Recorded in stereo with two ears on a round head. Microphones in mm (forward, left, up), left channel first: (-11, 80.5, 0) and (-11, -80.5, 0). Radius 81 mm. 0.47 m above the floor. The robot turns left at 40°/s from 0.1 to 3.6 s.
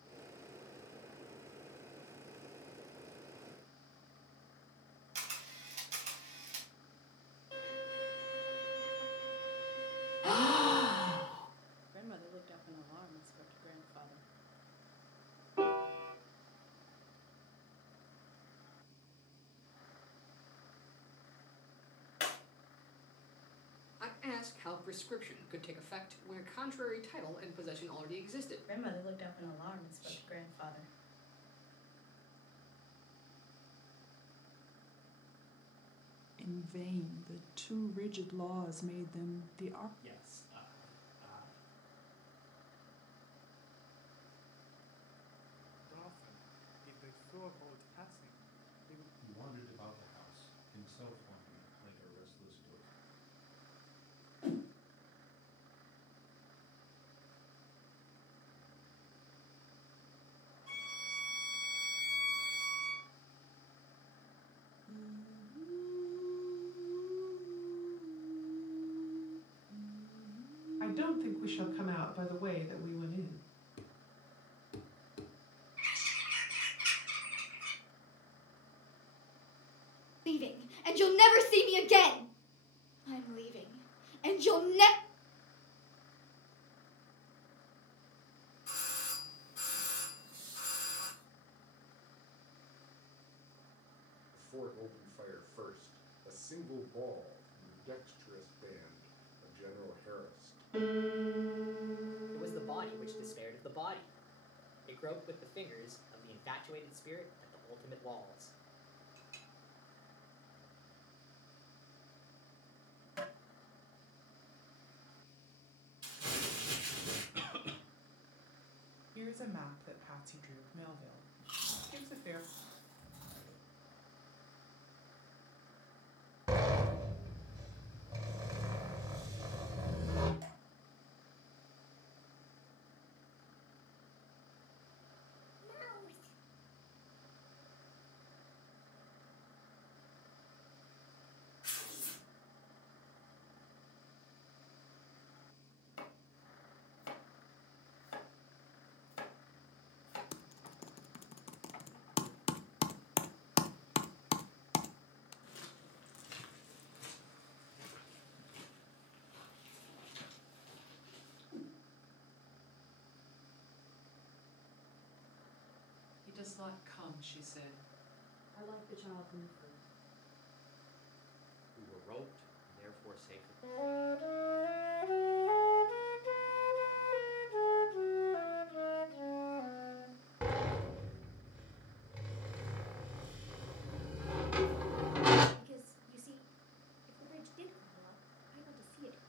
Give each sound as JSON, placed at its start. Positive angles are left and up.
{"t": 5.2, "sound": "a camera shutter", "side_deg": -40, "distance_m": 2.5}
{"t": 7.5, "sound": "a violin", "side_deg": 25, "distance_m": 1.7}
{"t": 10.2, "sound": "a gasp", "side_deg": 25, "distance_m": 1.3}
{"t": 11.9, "sound": "a woman speaking", "side_deg": -25, "distance_m": 0.8}
{"t": 15.6, "sound": "a piano", "side_deg": -20, "distance_m": 1.1}
{"t": 22.2, "sound": "breaking glass", "side_deg": 40, "distance_m": 2.5}
{"t": 24.0, "sound": "a man speaking", "side_deg": 5, "distance_m": 1.8}
{"t": 28.7, "sound": "a woman speaking", "side_deg": 55, "distance_m": 2.5}
{"t": 30.0, "sound": "whispering", "side_deg": -45, "distance_m": 1.2}
{"t": 36.4, "sound": "a woman speaking", "side_deg": 0, "distance_m": 0.8}
{"t": 40.0, "sound": "a man speaking", "side_deg": -35, "distance_m": 4.0}
{"t": 45.8, "sound": "a man speaking", "side_deg": 50, "distance_m": 1.2}
{"t": 49.2, "sound": "a man speaking", "side_deg": 20, "distance_m": 3.0}
{"t": 54.4, "sound": "a whoosh", "side_deg": -5, "distance_m": 2.5}
{"t": 60.7, "sound": "a violin", "side_deg": -30, "distance_m": 4.5}
{"t": 64.9, "sound": "singing", "side_deg": -5, "distance_m": 3.0}
{"t": 70.8, "sound": "a woman speaking", "side_deg": 30, "distance_m": 3.5}
{"t": 73.8, "sound": "a thud", "side_deg": 65, "distance_m": 1.2}
{"t": 75.8, "sound": "a bird", "side_deg": -10, "distance_m": 4.5}
{"t": 80.3, "sound": "a shout", "side_deg": 40, "distance_m": 1.2}
{"t": 88.7, "sound": "a doorbell", "side_deg": 45, "distance_m": 3.5}
{"t": 90.1, "sound": "laughter", "side_deg": -20, "distance_m": 4.5}
{"t": 94.3, "sound": "a man speaking", "side_deg": -25, "distance_m": 4.5}
{"t": 100.7, "sound": "a piano", "side_deg": -15, "distance_m": 5.0}
{"t": 102.3, "sound": "a man speaking", "side_deg": 20, "distance_m": 1.6}
{"t": 109.2, "sound": "a clink", "side_deg": -15, "distance_m": 0.9}
{"t": 113.2, "sound": "tapping", "side_deg": 0, "distance_m": 4.0}
{"t": 116.0, "sound": "crumpling", "side_deg": -25, "distance_m": 4.5}
{"t": 117.3, "sound": "a cough", "side_deg": -15, "distance_m": 2.0}
{"t": 119.2, "sound": "a woman speaking", "side_deg": -20, "distance_m": 2.0}
{"t": 121.4, "sound": "chewing", "side_deg": -10, "distance_m": 4.5}
{"t": 126.5, "sound": "a sliding door", "side_deg": -20, "distance_m": 1.0}
{"t": 130.4, "sound": "dripping", "side_deg": -25, "distance_m": 1.5}
{"t": 135.6, "sound": "a child speaking", "side_deg": 35, "distance_m": 1.2}
{"t": 141.6, "sound": "tearing paper", "side_deg": 25, "distance_m": 3.5}
{"t": 146.0, "sound": "chopping", "side_deg": 85, "distance_m": 2.5}
{"t": 150.3, "sound": "typing on a keyboard", "side_deg": 35, "distance_m": 0.5}
{"t": 155.4, "sound": "footsteps", "side_deg": 75, "distance_m": 1.6}
{"t": 161.5, "sound": "a whoosh", "side_deg": -15, "distance_m": 5.5}
{"t": 166.3, "sound": "a woman speaking", "side_deg": 0, "distance_m": 4.5}
{"t": 168.6, "sound": "a woman speaking", "side_deg": -10, "distance_m": 3.0}
{"t": 171.8, "sound": "a man speaking", "side_deg": 5, "distance_m": 1.4}
{"t": 173.6, "sound": "a flute", "side_deg": 25, "distance_m": 0.6}
{"t": 180.4, "sound": "a sliding door", "side_deg": -5, "distance_m": 1.0}
{"t": 185.6, "sound": "a woman speaking", "side_deg": -45, "distance_m": 1.4}